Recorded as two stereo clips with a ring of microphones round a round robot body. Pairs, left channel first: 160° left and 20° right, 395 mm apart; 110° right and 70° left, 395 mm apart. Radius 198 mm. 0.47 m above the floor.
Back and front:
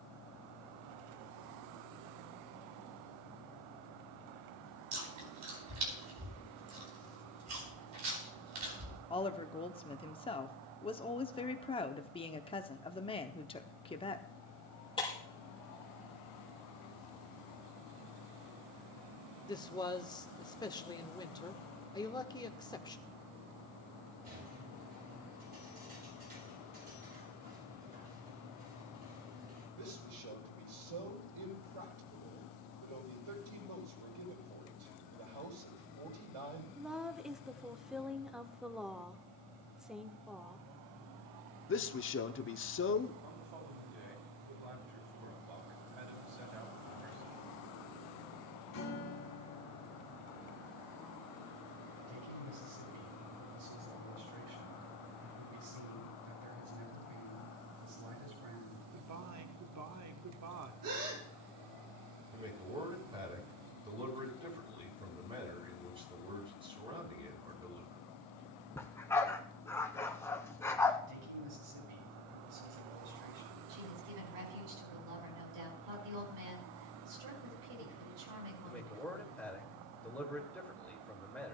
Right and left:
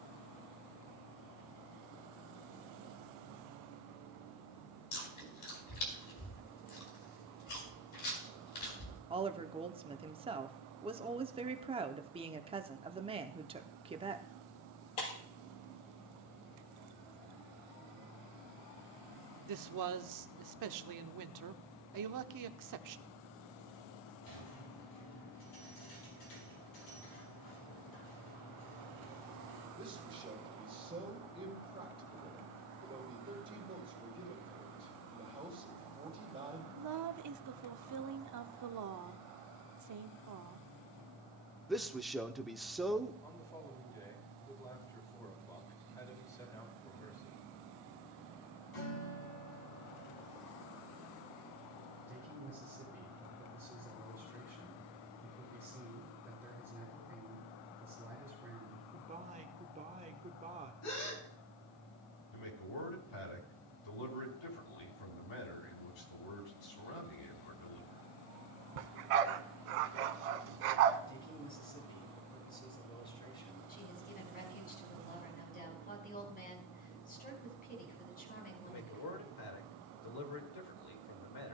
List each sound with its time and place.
4.9 s chewing: 70° right, 4.5 m
9.1 s a woman speaking: 110° left, 0.9 m
15.0 s breaking glass: 125° right, 5 m
19.4 s a man speaking: 80° left, 0.9 m
24.2 s a squeak: 90° right, 7.5 m
29.8 s a man speaking: 10° right, 7 m
36.8 s a woman speaking: 65° left, 0.9 m
41.7 s a man speaking: 155° left, 0.9 m
43.2 s a man speaking: 30° right, 3.5 m
48.7 s a guitar: 145° right, 3.5 m
52.1 s a man speaking: 15° right, 8 m
58.9 s a man speaking: straight ahead, 1.0 m
60.8 s a gasp: 60° right, 3.5 m
62.3 s a man speaking: 100° right, 4 m
68.8 s a dog barking: 75° left, 1.1 m
71.1 s a man speaking: 35° right, 7.5 m
73.7 s a woman speaking: 45° right, 5 m
78.7 s a man speaking: 115° right, 2 m